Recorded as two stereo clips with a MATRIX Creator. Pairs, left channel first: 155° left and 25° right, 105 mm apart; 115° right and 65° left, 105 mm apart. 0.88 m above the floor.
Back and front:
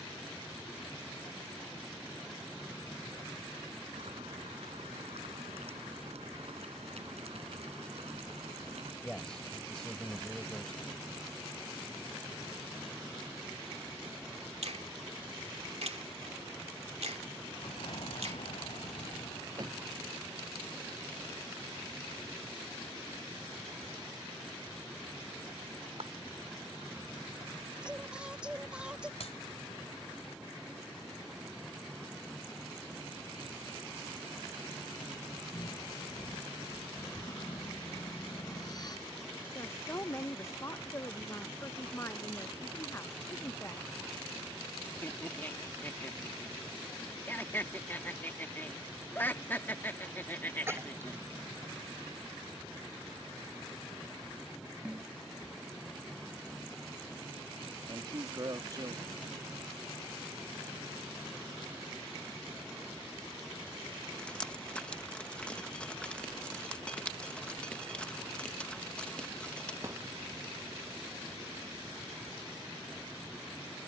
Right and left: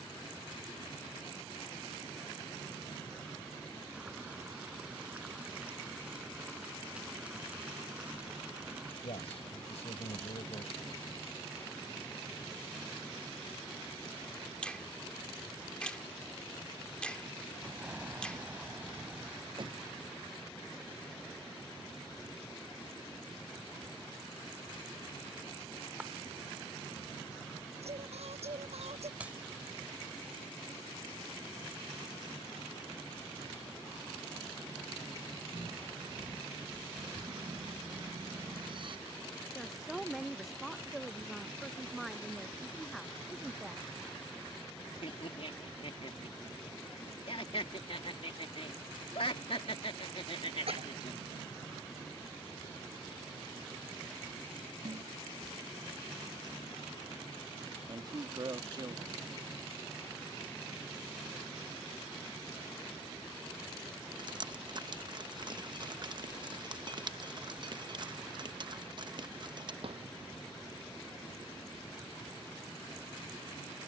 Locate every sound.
3.9 s boiling: 10° right
9.0 s a man speaking: 120° right
14.6 s a finger snap: 30° right
17.6 s an explosion: 140° left
19.6 s a door slam: 30° left
26.0 s a clap: 5° right
27.8 s singing: 60° left
29.2 s a clap: 145° left
35.5 s snoring: 105° left
39.5 s a woman speaking: 160° left
45.0 s laughter: 130° right
50.7 s a splash: 45° left
54.9 s a snare drum: 55° left
57.9 s a man speaking: 25° left
64.2 s dripping: 80° left
69.8 s a drawer: 40° left